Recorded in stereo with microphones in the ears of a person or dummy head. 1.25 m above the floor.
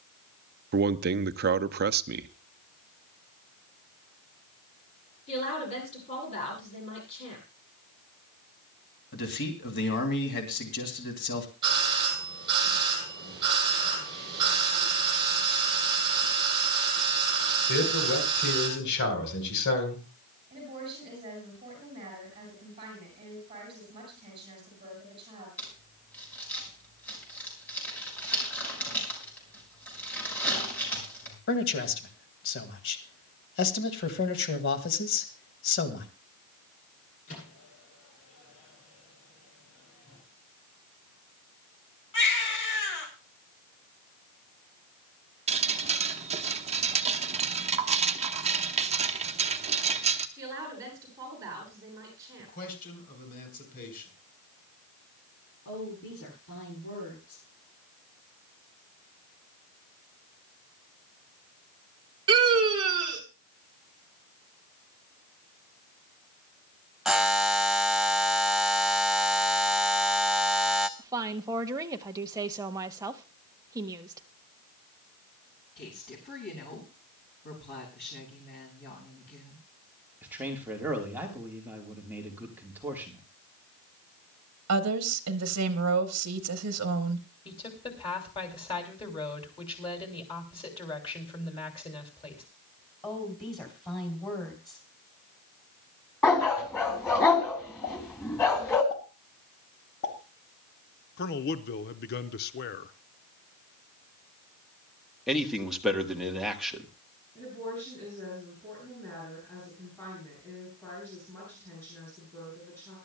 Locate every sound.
0.7 s a man speaking: 45° right (ahead or behind), 0.5 m
5.3 s a woman speaking: 35° left (ahead or behind), 10 m
9.1 s a man speaking: 55° left (ahead or behind), 3 m
11.6 s a doorbell: 25° right (ahead or behind), 6 m
17.7 s a man speaking: 55° left (ahead or behind), 4.5 m
20.5 s a woman speaking: 30° right (ahead or behind), 8 m
25.6 s crumpling: 10° left (ahead or behind), 5 m
31.5 s a man speaking: 60° left (ahead or behind), 2 m
37.3 s a microwave: 40° left (ahead or behind), 10 m
42.1 s a baby crying: 60° left (ahead or behind), 6 m
45.5 s dripping: 30° right (ahead or behind), 0.7 m
50.4 s a woman speaking: 20° right (ahead or behind), 8.5 m
52.4 s a man speaking: 45° left (ahead or behind), 3.5 m
55.6 s a woman speaking: 70° left (ahead or behind), 8.5 m
62.3 s a scream: 25° right (ahead or behind), 3 m
67.0 s a buzzer: 5° right (ahead or behind), 0.5 m
71.0 s a woman speaking: 15° right (ahead or behind), 0.8 m
75.8 s a woman speaking: 50° left (ahead or behind), 6.5 m
80.2 s a man speaking: 10° right (ahead or behind), 1.6 m
84.7 s a woman speaking: 85° right, 1.0 m
87.5 s a woman speaking: 25° left (ahead or behind), 3 m
93.0 s a woman speaking: 20° left (ahead or behind), 3 m
96.2 s a dog barking: 15° left (ahead or behind), 3 m
97.8 s a pop: 60° left (ahead or behind), 2.5 m
101.2 s a man speaking: 50° left (ahead or behind), 0.8 m
105.3 s a man speaking: centre (ahead or behind), 1.3 m
107.3 s a woman speaking: 10° left (ahead or behind), 8 m